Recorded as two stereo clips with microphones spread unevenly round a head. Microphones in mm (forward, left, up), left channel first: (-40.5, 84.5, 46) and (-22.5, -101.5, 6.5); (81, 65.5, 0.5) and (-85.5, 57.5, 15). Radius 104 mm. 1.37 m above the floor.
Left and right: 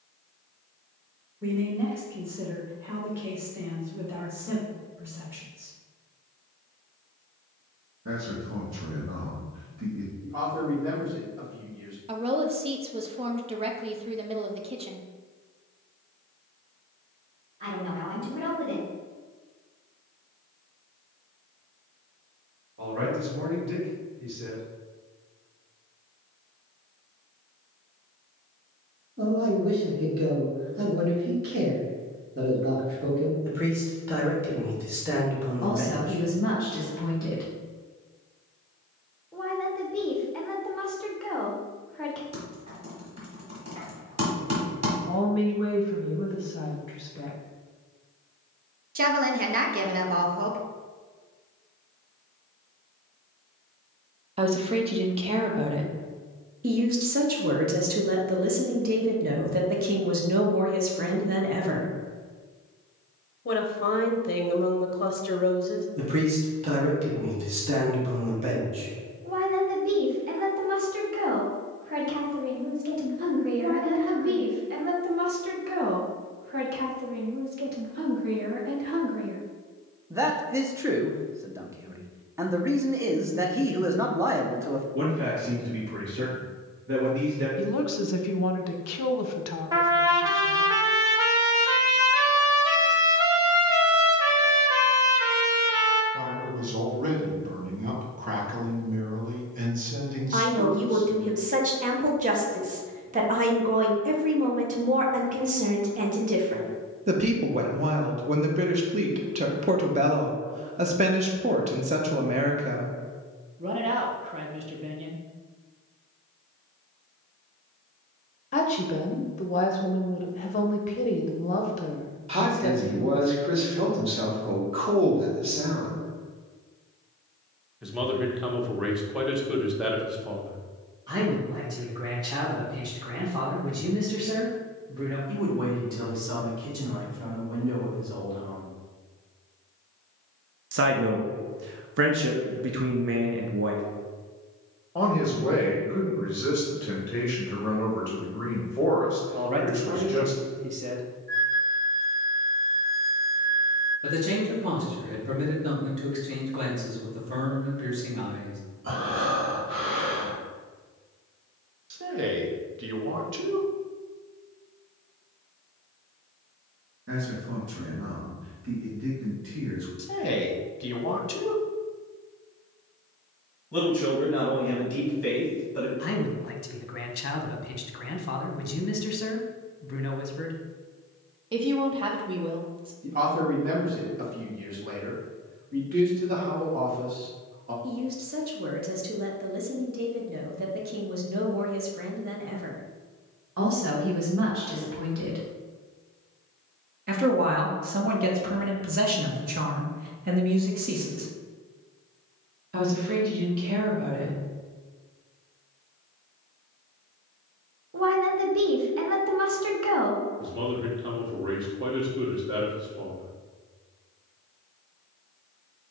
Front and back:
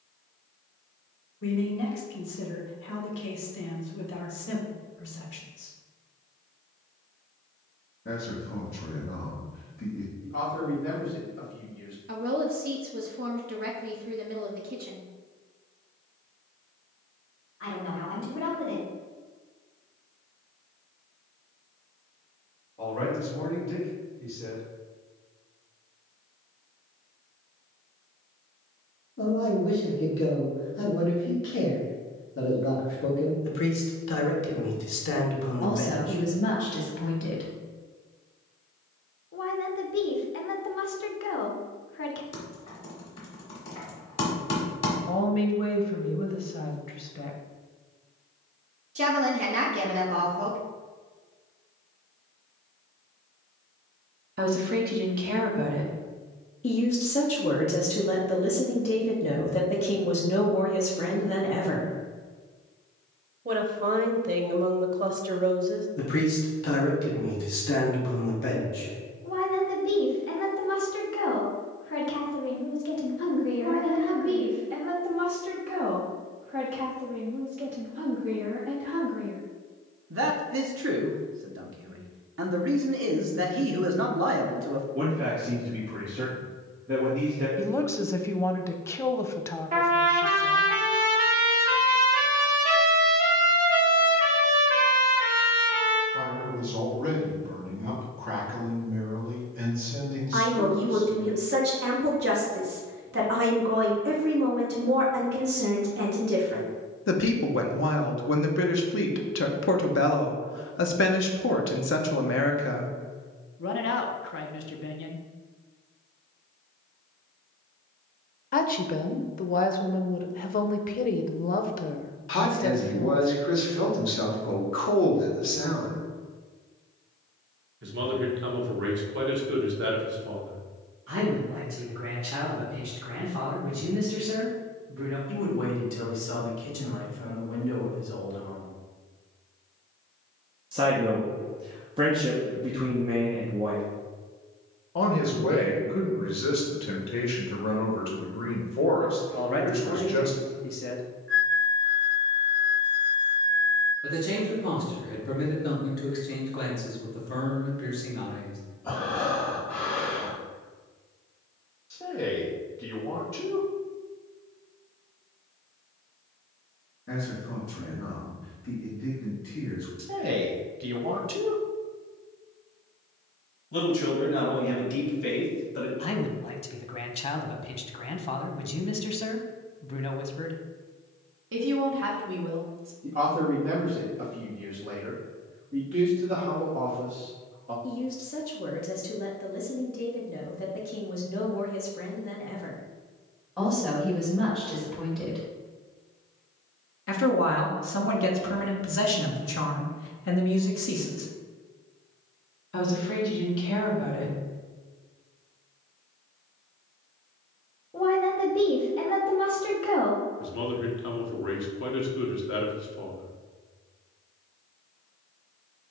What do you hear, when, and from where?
1.4 s a man speaking: 5° right, 1.4 m
8.1 s a man speaking: 50° right, 1.0 m
10.2 s a man speaking: 10° right, 1.7 m
12.1 s a woman speaking: 135° right, 0.7 m
17.6 s a woman speaking: 25° right, 1.7 m
22.8 s a man speaking: 60° right, 1.8 m
29.2 s a man speaking: 35° right, 1.3 m
33.4 s a man speaking: 5° right, 1.3 m
35.6 s a woman speaking: 20° left, 1.2 m
39.3 s a woman speaking: 10° left, 0.9 m
42.3 s typing on a keyboard: 30° right, 1.4 m
45.1 s a woman speaking: 35° left, 0.8 m
49.0 s a woman speaking: 120° right, 0.8 m
54.4 s a woman speaking: 135° right, 0.8 m
56.6 s a woman speaking: 50° right, 0.9 m
63.5 s a woman speaking: 140° left, 0.7 m
66.0 s a man speaking: 30° right, 1.2 m
69.2 s a woman speaking: 35° right, 1.0 m
73.6 s a woman speaking: 115° right, 1.3 m
80.1 s a man speaking: 160° right, 0.8 m
84.9 s a man speaking: 120° right, 1.5 m
87.6 s a woman speaking: 80° left, 0.6 m
89.7 s a trumpet: 160° right, 0.9 m
96.1 s a man speaking: 125° right, 1.3 m
100.3 s a woman speaking: 130° right, 1.1 m
107.1 s a woman speaking: 20° right, 0.6 m
113.6 s a man speaking: 20° right, 0.5 m
118.5 s a woman speaking: 40° left, 0.6 m
122.3 s a man speaking: 20° right, 1.1 m
127.8 s a man speaking: 175° right, 1.0 m
131.1 s a man speaking: 155° right, 1.1 m
135.3 s a man speaking: 10° right, 1.9 m
140.7 s a man speaking: 115° right, 0.5 m
144.9 s a man speaking: 20° left, 0.9 m
149.3 s a man speaking: 35° right, 0.8 m
151.3 s a flute: 30° right, 1.2 m
154.0 s a man speaking: 35° right, 1.4 m
158.8 s breathing: 75° right, 1.6 m
161.9 s a man speaking: 70° right, 0.9 m
167.1 s a man speaking: 45° right, 1.2 m
170.0 s a man speaking: 150° left, 1.0 m
173.7 s a man speaking: 10° left, 1.6 m
176.0 s a man speaking: 50° left, 0.8 m
181.5 s a woman speaking: 150° right, 0.8 m
183.0 s a man speaking: 120° right, 1.5 m
187.8 s a woman speaking: 45° right, 0.9 m
193.6 s a woman speaking: 90° right, 1.7 m
197.1 s a man speaking: 35° right, 0.8 m
202.7 s a woman speaking: 35° right, 1.5 m
207.9 s a woman speaking: 65° right, 0.8 m
210.4 s a man speaking: 15° right, 1.1 m